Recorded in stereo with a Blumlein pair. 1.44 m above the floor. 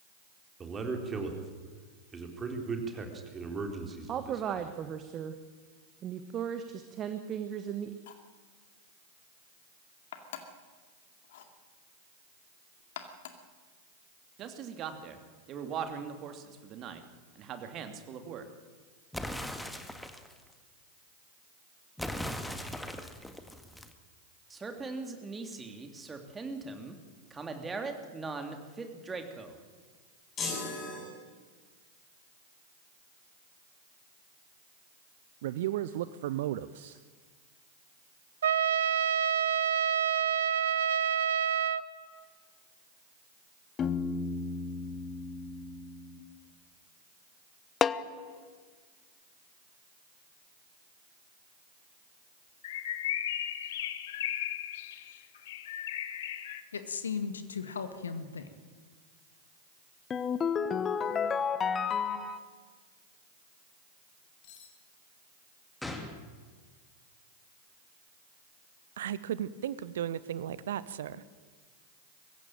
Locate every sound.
0.6 s a man speaking: 20° right, 4 m
4.1 s a woman speaking: 30° right, 1.3 m
8.1 s cutlery clinking: 55° left, 2 m
14.4 s a man speaking: 35° right, 2.5 m
19.1 s an explosion: 5° left, 1.7 m
24.5 s a man speaking: 15° right, 3 m
30.4 s a chime: 25° left, 7 m
35.4 s a man speaking: 55° right, 0.7 m
38.4 s a trumpet: 65° right, 0.7 m
43.8 s a piano: 25° left, 1.7 m
47.8 s a snare drum: 25° left, 0.8 m
52.6 s a bird: 55° left, 1.2 m
56.7 s a woman speaking: 70° left, 2.0 m
60.1 s a ringtone: 25° left, 1.1 m
64.4 s cutlery clinking: 50° left, 4.5 m
65.8 s a gunshot: 5° left, 3 m
69.0 s a woman speaking: 60° right, 1.0 m